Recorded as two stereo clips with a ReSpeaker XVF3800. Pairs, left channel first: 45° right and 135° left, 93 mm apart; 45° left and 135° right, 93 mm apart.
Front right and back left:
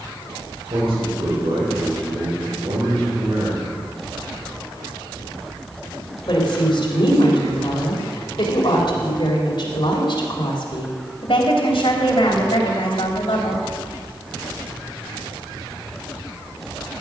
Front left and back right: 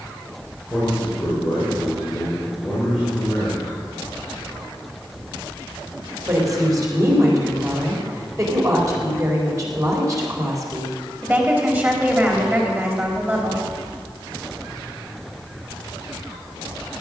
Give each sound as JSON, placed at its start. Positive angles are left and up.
{"t": 0.7, "sound": "a man speaking", "azimuth_deg": 130, "distance_m": 6.0}
{"t": 6.3, "sound": "a woman speaking", "azimuth_deg": -80, "distance_m": 4.0}
{"t": 11.2, "sound": "a woman speaking", "azimuth_deg": -65, "distance_m": 3.5}